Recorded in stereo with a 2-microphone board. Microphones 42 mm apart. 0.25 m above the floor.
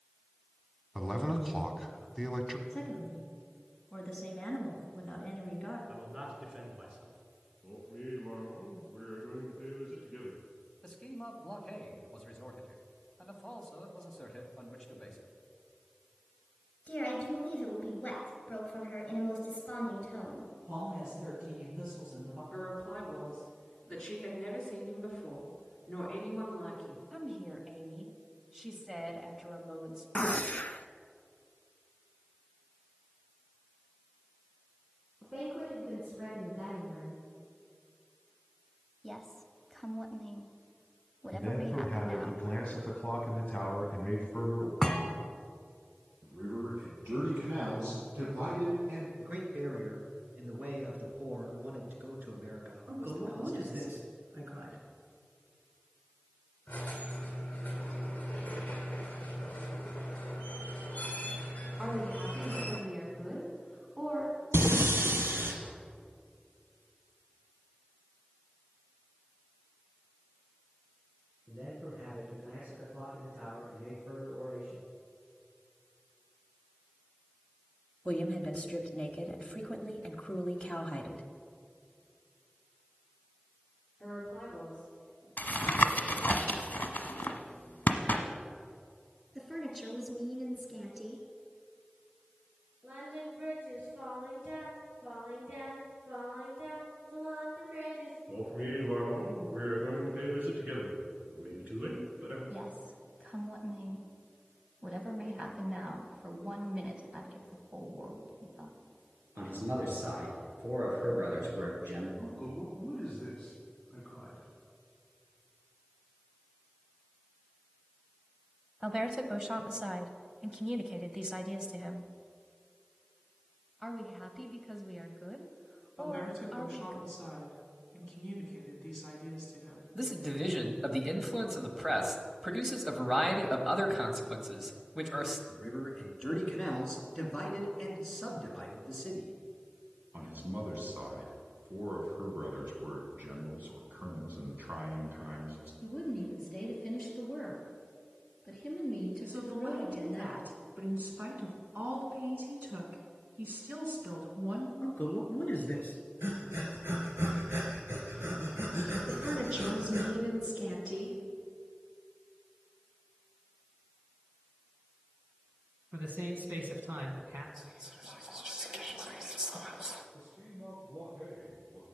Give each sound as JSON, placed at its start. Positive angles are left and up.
{"t": 0.9, "sound": "a man speaking", "side_deg": -5, "distance_m": 1.4}
{"t": 2.7, "sound": "a woman speaking", "side_deg": 5, "distance_m": 3.0}
{"t": 5.9, "sound": "a man speaking", "side_deg": -30, "distance_m": 3.5}
{"t": 7.6, "sound": "a man speaking", "side_deg": -5, "distance_m": 1.9}
{"t": 10.8, "sound": "a man speaking", "side_deg": 10, "distance_m": 1.8}
{"t": 16.9, "sound": "a woman speaking", "side_deg": 30, "distance_m": 3.5}
{"t": 20.7, "sound": "a woman speaking", "side_deg": -20, "distance_m": 5.0}
{"t": 22.5, "sound": "a woman speaking", "side_deg": 15, "distance_m": 3.5}
{"t": 27.1, "sound": "a woman speaking", "side_deg": -15, "distance_m": 1.5}
{"t": 30.1, "sound": "a gunshot", "side_deg": 40, "distance_m": 0.5}
{"t": 35.2, "sound": "a woman speaking", "side_deg": -30, "distance_m": 3.5}
{"t": 39.0, "sound": "a woman speaking", "side_deg": 10, "distance_m": 1.0}
{"t": 41.3, "sound": "a man speaking", "side_deg": 35, "distance_m": 2.0}
{"t": 44.8, "sound": "a thud", "side_deg": 15, "distance_m": 1.2}
{"t": 46.2, "sound": "a man speaking", "side_deg": -70, "distance_m": 5.5}
{"t": 49.2, "sound": "a man speaking", "side_deg": -50, "distance_m": 3.0}
{"t": 52.9, "sound": "a man speaking", "side_deg": -65, "distance_m": 3.5}
{"t": 56.7, "sound": "a squeak", "side_deg": 40, "distance_m": 1.9}
{"t": 61.8, "sound": "a woman speaking", "side_deg": -15, "distance_m": 1.9}
{"t": 64.5, "sound": "breathing", "side_deg": -90, "distance_m": 1.1}
{"t": 71.5, "sound": "a man speaking", "side_deg": -40, "distance_m": 3.5}
{"t": 78.0, "sound": "a woman speaking", "side_deg": 20, "distance_m": 1.0}
{"t": 84.0, "sound": "a woman speaking", "side_deg": 10, "distance_m": 5.5}
{"t": 85.4, "sound": "tapping", "side_deg": 45, "distance_m": 1.1}
{"t": 89.3, "sound": "a woman speaking", "side_deg": -5, "distance_m": 3.0}
{"t": 92.8, "sound": "singing", "side_deg": -55, "distance_m": 4.5}
{"t": 98.3, "sound": "a man speaking", "side_deg": -40, "distance_m": 4.0}
{"t": 102.5, "sound": "a woman speaking", "side_deg": -35, "distance_m": 1.9}
{"t": 109.4, "sound": "a man speaking", "side_deg": -60, "distance_m": 4.0}
{"t": 112.2, "sound": "a man speaking", "side_deg": 10, "distance_m": 3.0}
{"t": 118.8, "sound": "a woman speaking", "side_deg": -25, "distance_m": 1.0}
{"t": 123.8, "sound": "a woman speaking", "side_deg": 0, "distance_m": 0.9}
{"t": 126.0, "sound": "a woman speaking", "side_deg": 10, "distance_m": 2.5}
{"t": 129.9, "sound": "a man speaking", "side_deg": -10, "distance_m": 1.2}
{"t": 135.5, "sound": "a man speaking", "side_deg": 10, "distance_m": 2.5}
{"t": 140.1, "sound": "a man speaking", "side_deg": -55, "distance_m": 2.5}
{"t": 145.8, "sound": "a woman speaking", "side_deg": 5, "distance_m": 4.0}
{"t": 149.3, "sound": "a woman speaking", "side_deg": -55, "distance_m": 3.0}
{"t": 154.8, "sound": "a man speaking", "side_deg": 40, "distance_m": 3.0}
{"t": 156.2, "sound": "breathing", "side_deg": -75, "distance_m": 2.5}
{"t": 159.1, "sound": "a woman speaking", "side_deg": -35, "distance_m": 3.0}
{"t": 165.9, "sound": "a man speaking", "side_deg": -55, "distance_m": 1.9}
{"t": 167.6, "sound": "whispering", "side_deg": -20, "distance_m": 1.3}
{"t": 170.1, "sound": "a man speaking", "side_deg": -75, "distance_m": 5.0}